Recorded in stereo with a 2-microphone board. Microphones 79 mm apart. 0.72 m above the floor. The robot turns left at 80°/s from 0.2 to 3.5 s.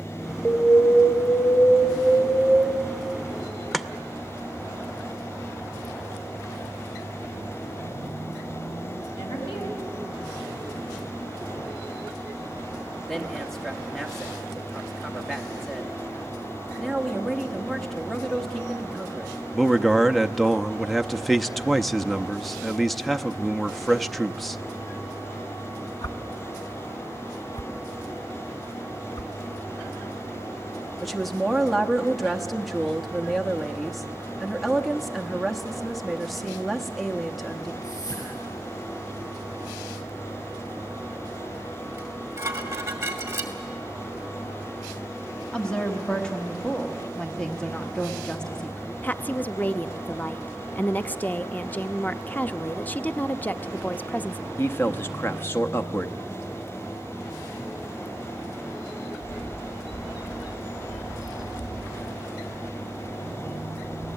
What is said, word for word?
Then Anne struck the knapsack with the pop's copper back and said, "Now we are ready to march to Rogado's kingdom and conquer it." Beauregard at dawn would have to face twice his numbers, at least half of whom were fresh troops. But she was more elaborately dressed and jeweled than the other ladies, and her elegance and her restlessness made her seem less alien to Undine. Observe Bertram the Bull when things are not going just as he could. Patsy was radiant with delight, and the next day Aunt Jane remarked casually that she did not object to the boy's presence. He felt his craft soar upward.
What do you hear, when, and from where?
0.5 s an alarm: 170° right, 1.9 m; by 2.7 s 10° left, 1.9 m
3.7 s chopping: centre (ahead or behind), 0.7 m
9.1 s a woman speaking: 80° left, 5.5 m
13.1 s a man speaking: 5° left (ahead or behind), 1.6 m
19.5 s a man speaking: centre (ahead or behind), 0.6 m
26.0 s a whoosh: 60° left (ahead or behind), 0.7 m
31.0 s a woman speaking: centre (ahead or behind), 1.2 m
37.8 s a whoosh: 65° left (ahead or behind), 8.5 m
42.0 s dishes clattering: 35° right (ahead or behind), 2.5 m
45.5 s a woman speaking: 15° left (ahead or behind), 1.4 m
49.0 s a woman speaking: 20° left (ahead or behind), 0.6 m
54.6 s a man speaking: 30° left (ahead or behind), 0.9 m
59.2 s a bird: 10° right (ahead or behind), 4 m